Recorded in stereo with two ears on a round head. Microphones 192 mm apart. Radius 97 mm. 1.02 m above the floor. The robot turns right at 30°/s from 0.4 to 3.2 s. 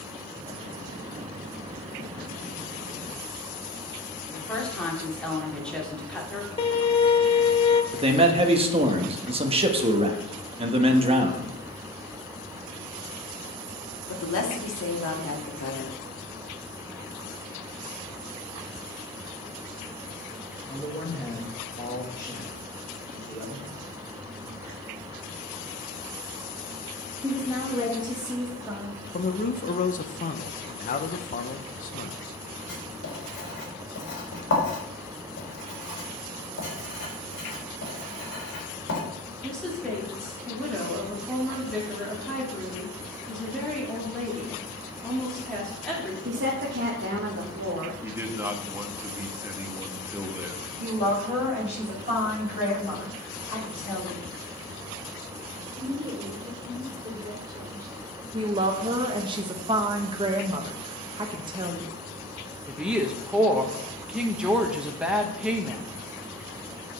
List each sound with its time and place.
4.3 s a woman speaking: 5° left (ahead or behind), 2.5 m
6.6 s a violin: 25° left (ahead or behind), 0.8 m
7.9 s a man speaking: 25° right (ahead or behind), 1.2 m
14.1 s a woman speaking: 70° left (ahead or behind), 2 m
20.7 s a man speaking: 15° left (ahead or behind), 1.9 m
27.2 s a woman speaking: 10° right (ahead or behind), 1.6 m
29.1 s a man speaking: 40° left (ahead or behind), 0.8 m
32.7 s writing: 60° left (ahead or behind), 3.5 m
39.4 s a woman speaking: 5° left (ahead or behind), 1.9 m
46.2 s a woman speaking: 50° right (ahead or behind), 1.5 m
48.0 s a man speaking: 10° right (ahead or behind), 1.1 m
50.8 s a woman speaking: 35° left (ahead or behind), 5.5 m
55.8 s a woman speaking: 20° right (ahead or behind), 3 m
58.3 s a woman speaking: 20° right (ahead or behind), 0.8 m
62.7 s a woman speaking: 5° right (ahead or behind), 0.8 m